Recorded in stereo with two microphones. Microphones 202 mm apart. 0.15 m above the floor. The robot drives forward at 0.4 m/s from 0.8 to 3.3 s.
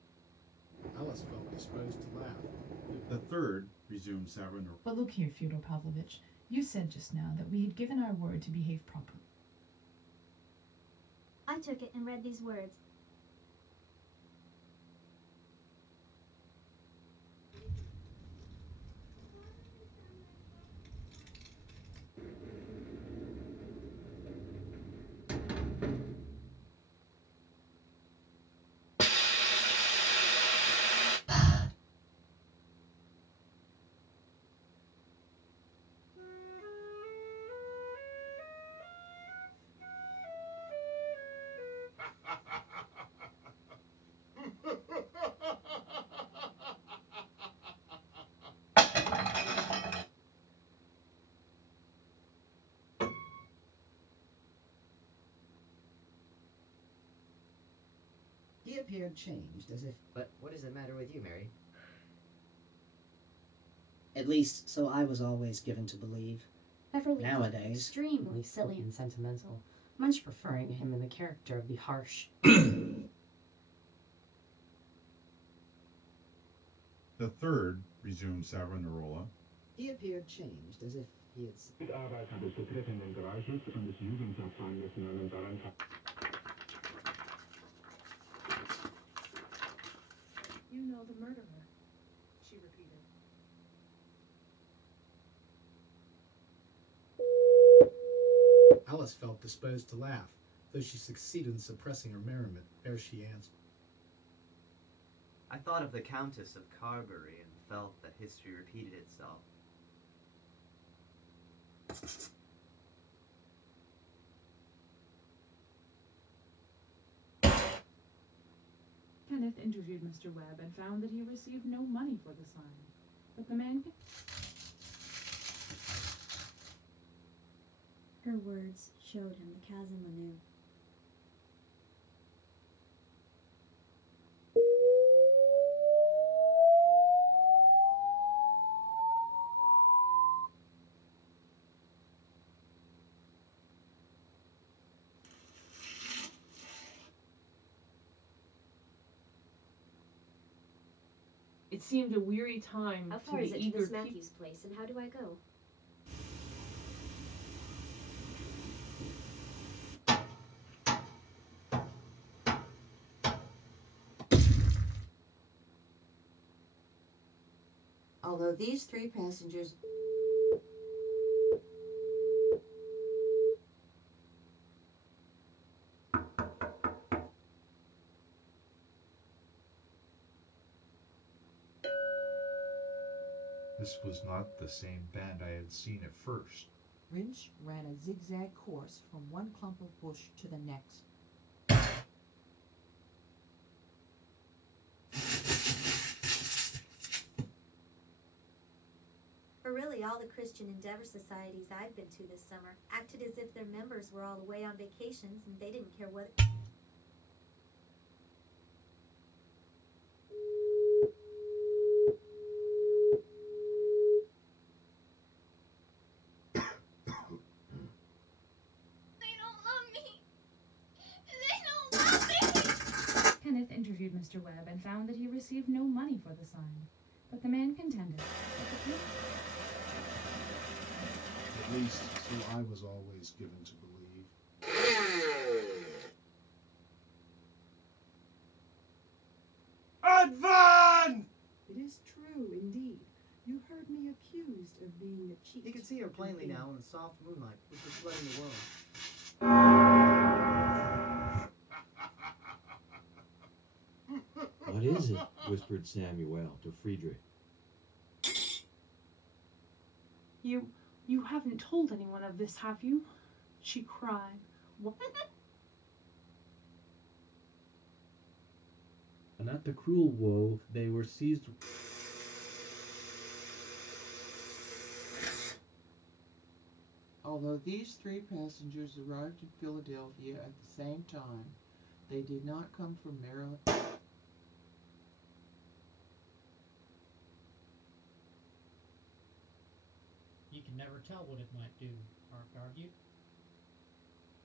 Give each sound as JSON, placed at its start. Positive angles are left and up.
{"t": 0.9, "sound": "a man speaking", "side_deg": 20, "distance_m": 1.3}
{"t": 3.1, "sound": "a man speaking", "side_deg": -25, "distance_m": 2.0}
{"t": 4.8, "sound": "a woman speaking", "side_deg": 10, "distance_m": 2.0}
{"t": 11.5, "sound": "a woman speaking", "side_deg": -20, "distance_m": 1.2}
{"t": 17.5, "sound": "a child speaking", "side_deg": 5, "distance_m": 1.8}
{"t": 22.2, "sound": "a sliding door", "side_deg": -5, "distance_m": 0.6}
{"t": 29.0, "sound": "a hiss", "side_deg": 35, "distance_m": 1.0}
{"t": 31.3, "sound": "breathing", "side_deg": 0, "distance_m": 2.5}
{"t": 36.2, "sound": "a flute", "side_deg": -35, "distance_m": 0.6}
{"t": 42.0, "sound": "laughter", "side_deg": -5, "distance_m": 2.0}
{"t": 48.8, "sound": "breaking glass", "side_deg": 10, "distance_m": 2.0}
{"t": 53.0, "sound": "a piano", "side_deg": 30, "distance_m": 1.0}
{"t": 58.6, "sound": "a man speaking", "side_deg": -25, "distance_m": 2.0}
{"t": 60.1, "sound": "a man speaking", "side_deg": -10, "distance_m": 1.2}
{"t": 61.7, "sound": "whispering", "side_deg": -5, "distance_m": 1.1}
{"t": 64.2, "sound": "a man speaking", "side_deg": 30, "distance_m": 1.5}
{"t": 66.9, "sound": "a woman speaking", "side_deg": -20, "distance_m": 1.1}
{"t": 72.4, "sound": "throat clearing", "side_deg": 30, "distance_m": 0.6}
{"t": 77.2, "sound": "a man speaking", "side_deg": 10, "distance_m": 2.5}
{"t": 79.8, "sound": "a man speaking", "side_deg": -30, "distance_m": 1.8}
{"t": 81.8, "sound": "a man speaking", "side_deg": 25, "distance_m": 2.0}
{"t": 85.8, "sound": "a rattle", "side_deg": -15, "distance_m": 0.6}
{"t": 90.7, "sound": "a woman speaking", "side_deg": 15, "distance_m": 2.0}
{"t": 97.2, "sound": "an alarm", "side_deg": 40, "distance_m": 0.9}
{"t": 98.9, "sound": "a man speaking", "side_deg": -10, "distance_m": 1.7}
{"t": 105.5, "sound": "a man speaking", "side_deg": 5, "distance_m": 1.4}
{"t": 111.9, "sound": "writing", "side_deg": -10, "distance_m": 1.3}
{"t": 117.4, "sound": "a gunshot", "side_deg": 40, "distance_m": 1.2}
{"t": 119.3, "sound": "a woman speaking", "side_deg": 10, "distance_m": 1.7}
{"t": 124.0, "sound": "a crack", "side_deg": -15, "distance_m": 2.0}
{"t": 128.2, "sound": "a woman speaking", "side_deg": -25, "distance_m": 1.2}
{"t": 134.6, "sound": "an explosion", "side_deg": -30, "distance_m": 1.1}
{"t": 145.2, "sound": "chopping", "side_deg": -35, "distance_m": 0.8}
{"t": 151.7, "sound": "a woman speaking", "side_deg": 10, "distance_m": 1.0}
{"t": 153.1, "sound": "a woman speaking", "side_deg": -5, "distance_m": 1.1}
{"t": 156.1, "sound": "ticking", "side_deg": -35, "distance_m": 0.5}
{"t": 160.1, "sound": "tapping", "side_deg": 5, "distance_m": 2.0}
{"t": 164.3, "sound": "a pop", "side_deg": 55, "distance_m": 0.6}
{"t": 168.2, "sound": "a woman speaking", "side_deg": -15, "distance_m": 1.2}
{"t": 169.8, "sound": "an alarm", "side_deg": 10, "distance_m": 2.5}
{"t": 176.1, "sound": "knocking", "side_deg": -30, "distance_m": 1.0}
{"t": 181.8, "sound": "a clink", "side_deg": -45, "distance_m": 1.0}
{"t": 183.8, "sound": "a man speaking", "side_deg": -10, "distance_m": 1.4}
{"t": 187.1, "sound": "a woman speaking", "side_deg": 20, "distance_m": 1.2}
{"t": 191.7, "sound": "a gunshot", "side_deg": 40, "distance_m": 2.0}
{"t": 195.1, "sound": "crumpling", "side_deg": 15, "distance_m": 2.0}
{"t": 199.6, "sound": "a woman speaking", "side_deg": 0, "distance_m": 1.3}
{"t": 206.4, "sound": "a pop", "side_deg": -25, "distance_m": 0.5}
{"t": 210.3, "sound": "an alarm", "side_deg": 10, "distance_m": 2.5}
{"t": 216.5, "sound": "a cough", "side_deg": -40, "distance_m": 1.5}
{"t": 219.2, "sound": "crying", "side_deg": -40, "distance_m": 0.9}
{"t": 221.9, "sound": "writing", "side_deg": -15, "distance_m": 0.9}
{"t": 223.4, "sound": "a woman speaking", "side_deg": 10, "distance_m": 2.5}
{"t": 228.2, "sound": "crushing", "side_deg": -35, "distance_m": 1.3}
{"t": 231.5, "sound": "a man speaking", "side_deg": 25, "distance_m": 1.3}
{"t": 234.6, "sound": "a blender", "side_deg": 0, "distance_m": 1.5}
{"t": 240.0, "sound": "a shout", "side_deg": -20, "distance_m": 1.5}
{"t": 241.7, "sound": "a woman speaking", "side_deg": -30, "distance_m": 1.8}
{"t": 245.6, "sound": "a man speaking", "side_deg": -15, "distance_m": 1.2}
{"t": 247.7, "sound": "crumpling", "side_deg": 0, "distance_m": 1.8}
{"t": 249.4, "sound": "a bell", "side_deg": 30, "distance_m": 0.6}
{"t": 251.7, "sound": "laughter", "side_deg": -20, "distance_m": 1.3}
{"t": 254.7, "sound": "a man speaking", "side_deg": 35, "distance_m": 2.0}
{"t": 258.2, "sound": "cutlery clinking", "side_deg": -35, "distance_m": 1.1}
{"t": 260.4, "sound": "a woman speaking", "side_deg": 5, "distance_m": 1.4}
{"t": 265.0, "sound": "a giggle", "side_deg": -20, "distance_m": 1.6}
{"t": 269.4, "sound": "a man speaking", "side_deg": 35, "distance_m": 1.3}
{"t": 271.6, "sound": "a buzzer", "side_deg": 15, "distance_m": 1.1}
{"t": 277.2, "sound": "a woman speaking", "side_deg": 25, "distance_m": 1.1}
{"t": 283.7, "sound": "a gunshot", "side_deg": -15, "distance_m": 0.7}
{"t": 290.5, "sound": "a man speaking", "side_deg": 40, "distance_m": 2.0}